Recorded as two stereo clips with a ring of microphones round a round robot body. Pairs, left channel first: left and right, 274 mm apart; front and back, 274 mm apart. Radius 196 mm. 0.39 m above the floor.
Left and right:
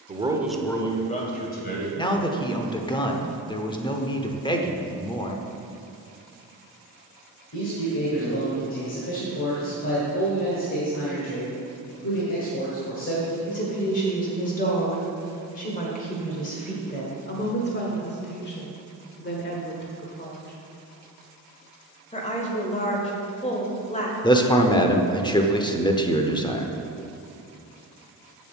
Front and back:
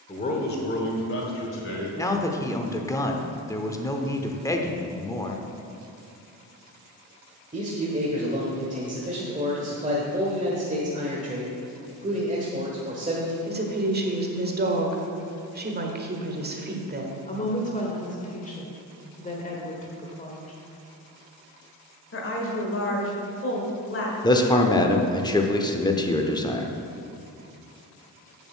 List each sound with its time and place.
0.1 s a man speaking: 50° right, 1.2 m; by 1.9 s 40° left, 2.5 m
2.0 s a man speaking: 55° left, 0.8 m
7.5 s a man speaking: 125° left, 1.5 m
13.5 s a woman speaking: 140° left, 1.4 m
17.3 s a woman speaking: 55° left, 1.3 m
22.1 s a woman speaking: 30° left, 1.5 m
24.2 s a man speaking: 45° left, 0.8 m